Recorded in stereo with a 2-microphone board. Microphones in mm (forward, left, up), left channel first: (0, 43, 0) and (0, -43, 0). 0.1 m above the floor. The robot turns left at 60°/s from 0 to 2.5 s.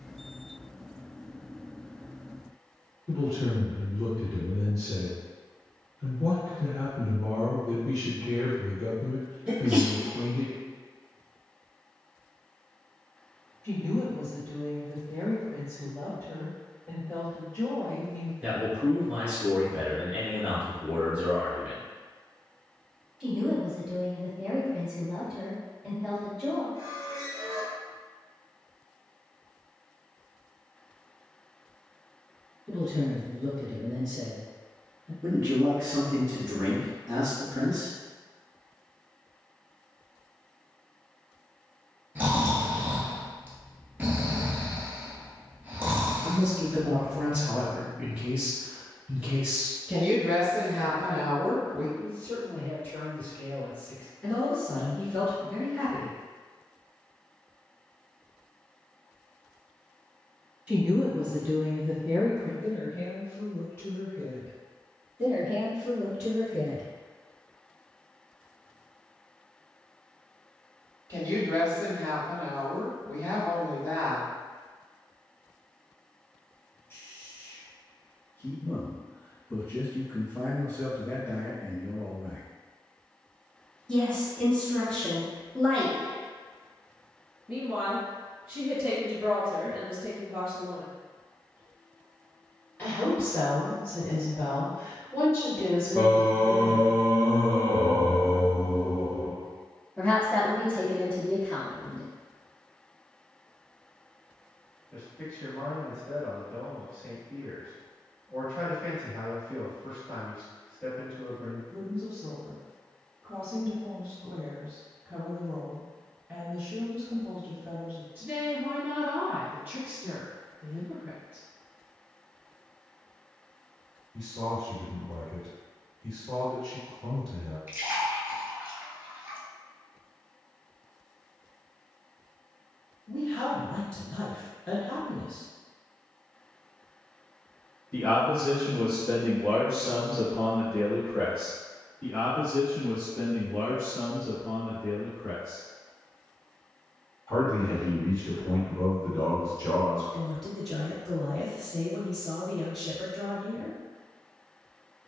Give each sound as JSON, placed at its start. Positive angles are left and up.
{"t": 3.1, "sound": "a man speaking", "side_deg": 5, "distance_m": 1.7}
{"t": 9.5, "sound": "a sneeze", "side_deg": -15, "distance_m": 1.4}
{"t": 13.6, "sound": "a woman speaking", "side_deg": 35, "distance_m": 1.6}
{"t": 18.4, "sound": "a man speaking", "side_deg": -20, "distance_m": 1.1}
{"t": 23.2, "sound": "a woman speaking", "side_deg": -10, "distance_m": 1.6}
{"t": 26.7, "sound": "a squeak", "side_deg": 40, "distance_m": 0.9}
{"t": 32.7, "sound": "a man speaking", "side_deg": -5, "distance_m": 1.5}
{"t": 35.2, "sound": "a man speaking", "side_deg": -25, "distance_m": 1.5}
{"t": 42.1, "sound": "snoring", "side_deg": -25, "distance_m": 0.5}
{"t": 46.2, "sound": "a woman speaking", "side_deg": -20, "distance_m": 1.4}
{"t": 49.9, "sound": "a woman speaking", "side_deg": -10, "distance_m": 1.5}
{"t": 52.0, "sound": "a man speaking", "side_deg": 25, "distance_m": 1.9}
{"t": 54.2, "sound": "a man speaking", "side_deg": 15, "distance_m": 1.3}
{"t": 60.7, "sound": "a woman speaking", "side_deg": -20, "distance_m": 1.1}
{"t": 62.6, "sound": "a woman speaking", "side_deg": 30, "distance_m": 1.8}
{"t": 65.2, "sound": "a woman speaking", "side_deg": -10, "distance_m": 1.5}
{"t": 71.1, "sound": "a woman speaking", "side_deg": 35, "distance_m": 1.9}
{"t": 76.9, "sound": "a man speaking", "side_deg": 30, "distance_m": 1.2}
{"t": 83.9, "sound": "a woman speaking", "side_deg": 10, "distance_m": 1.1}
{"t": 87.5, "sound": "a woman speaking", "side_deg": -20, "distance_m": 1.5}
{"t": 92.8, "sound": "a woman speaking", "side_deg": 25, "distance_m": 2.0}
{"t": 96.0, "sound": "singing", "side_deg": 45, "distance_m": 1.2}
{"t": 100.0, "sound": "a woman speaking", "side_deg": 15, "distance_m": 1.5}
{"t": 104.9, "sound": "a man speaking", "side_deg": 15, "distance_m": 1.8}
{"t": 111.7, "sound": "a woman speaking", "side_deg": -15, "distance_m": 1.6}
{"t": 118.2, "sound": "a woman speaking", "side_deg": -25, "distance_m": 1.9}
{"t": 124.1, "sound": "a man speaking", "side_deg": 5, "distance_m": 1.9}
{"t": 127.7, "sound": "a splash", "side_deg": -25, "distance_m": 0.6}
{"t": 133.1, "sound": "a man speaking", "side_deg": 10, "distance_m": 1.2}
{"t": 137.9, "sound": "a man speaking", "side_deg": 30, "distance_m": 1.2}
{"t": 142.0, "sound": "a man speaking", "side_deg": 10, "distance_m": 1.9}
{"t": 147.3, "sound": "a man speaking", "side_deg": 40, "distance_m": 1.7}
{"t": 150.1, "sound": "a woman speaking", "side_deg": 0, "distance_m": 1.6}